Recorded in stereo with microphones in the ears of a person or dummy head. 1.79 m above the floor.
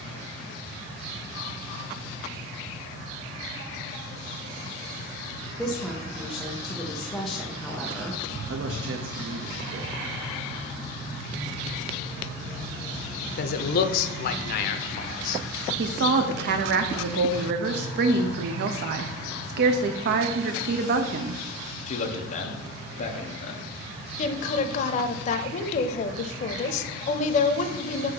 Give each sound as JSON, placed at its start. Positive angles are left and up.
{"t": 5.6, "sound": "a woman speaking", "side_deg": 0, "distance_m": 0.8}
{"t": 8.5, "sound": "a man speaking", "side_deg": -80, "distance_m": 0.7}
{"t": 13.4, "sound": "a man speaking", "side_deg": 55, "distance_m": 0.6}
{"t": 15.8, "sound": "a woman speaking", "side_deg": -60, "distance_m": 0.6}
{"t": 21.9, "sound": "a man speaking", "side_deg": 40, "distance_m": 1.0}
{"t": 24.2, "sound": "a woman speaking", "side_deg": 45, "distance_m": 0.6}